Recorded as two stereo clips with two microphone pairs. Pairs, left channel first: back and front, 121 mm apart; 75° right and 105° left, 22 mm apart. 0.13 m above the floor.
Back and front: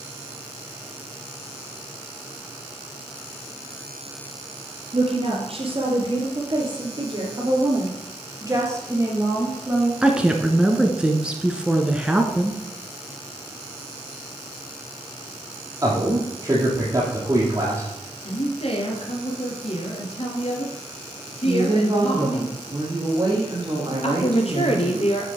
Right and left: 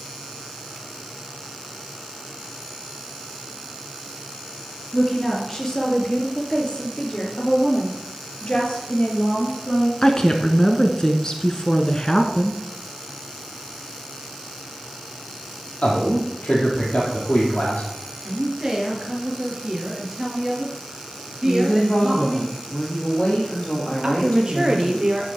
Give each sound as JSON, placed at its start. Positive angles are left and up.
{"t": 4.9, "sound": "a woman speaking", "azimuth_deg": -20, "distance_m": 3.0}
{"t": 10.0, "sound": "a woman speaking", "azimuth_deg": -80, "distance_m": 1.4}
{"t": 15.8, "sound": "a man speaking", "azimuth_deg": -65, "distance_m": 4.0}
{"t": 18.2, "sound": "a man speaking", "azimuth_deg": 180, "distance_m": 3.0}
{"t": 21.4, "sound": "a woman speaking", "azimuth_deg": -55, "distance_m": 4.5}
{"t": 24.0, "sound": "a woman speaking", "azimuth_deg": 160, "distance_m": 2.0}